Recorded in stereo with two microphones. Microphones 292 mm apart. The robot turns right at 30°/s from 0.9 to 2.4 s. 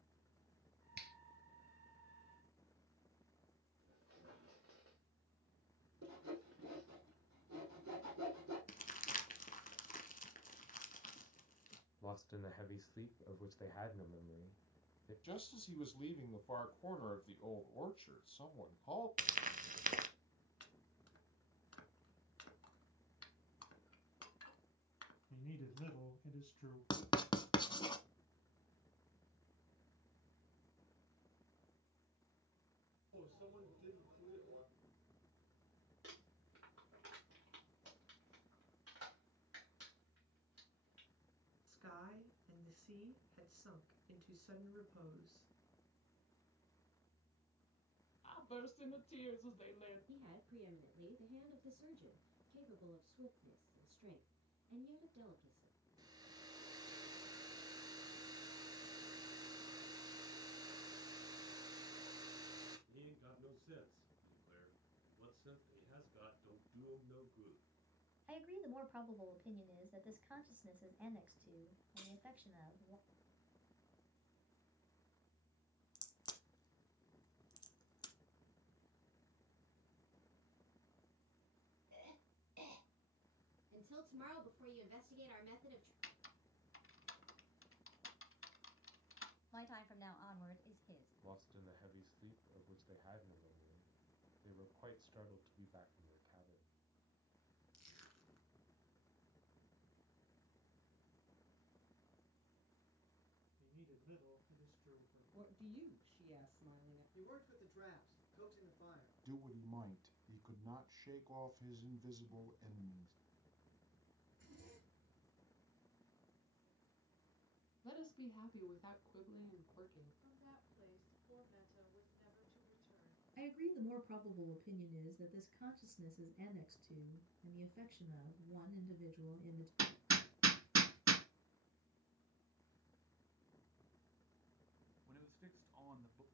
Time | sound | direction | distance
1.0 | a finger snap | 35° right (ahead or behind) | 0.9 m
3.8 | a squeak | 50° right (ahead or behind) | 2 m
6.0 | sawing | 70° right (ahead or behind) | 3.5 m
8.7 | crumpling | 30° left (ahead or behind) | 0.8 m
12.0 | a man speaking | 10° left (ahead or behind) | 1.0 m
15.2 | a man speaking | 20° left (ahead or behind) | 1.0 m
19.2 | frying | 30° right (ahead or behind) | 0.5 m
20.6 | chopping | 55° left (ahead or behind) | 1.0 m
25.3 | a man speaking | 25° left (ahead or behind) | 1.6 m
26.9 | writing | 15° left (ahead or behind) | 0.6 m
33.1 | a microwave | 70° right (ahead or behind) | 4.5 m
36.0 | crumpling | 50° right (ahead or behind) | 4 m
41.7 | a woman speaking | 55° right (ahead or behind) | 3 m
48.2 | a woman speaking | 20° left (ahead or behind) | 1.8 m
50.1 | a woman speaking | 60° right (ahead or behind) | 3.5 m
56.0 | a hair dryer | 15° right (ahead or behind) | 0.8 m
62.9 | a man speaking | 65° right (ahead or behind) | 3 m
68.3 | a woman speaking | 5° right (ahead or behind) | 1.4 m
72.0 | keys jangling | 70° right (ahead or behind) | 4 m
76.0 | a crack | 15° left (ahead or behind) | 1.1 m
81.9 | a cough | 75° right (ahead or behind) | 4 m
83.7 | a woman speaking | 65° right (ahead or behind) | 4 m
86.0 | typing on a keyboard | 45° left (ahead or behind) | 0.7 m
89.5 | a woman speaking | 10° left (ahead or behind) | 1.0 m
91.2 | a man speaking | 15° right (ahead or behind) | 1.0 m
97.7 | crushing | 60° left (ahead or behind) | 1.4 m
103.6 | a man speaking | 50° right (ahead or behind) | 4 m
105.3 | a woman speaking | 20° right (ahead or behind) | 1.3 m
107.1 | a man speaking | 40° left (ahead or behind) | 2 m
109.2 | a man speaking | 15° right (ahead or behind) | 1.1 m
114.3 | a zipper | 55° right (ahead or behind) | 4.5 m
117.8 | a woman speaking | 15° left (ahead or behind) | 1.5 m
120.2 | a woman speaking | 45° right (ahead or behind) | 5 m
123.4 | a woman speaking | 35° right (ahead or behind) | 4 m
129.8 | hammering | 65° right (ahead or behind) | 0.8 m
135.1 | a man speaking | 10° right (ahead or behind) | 1.0 m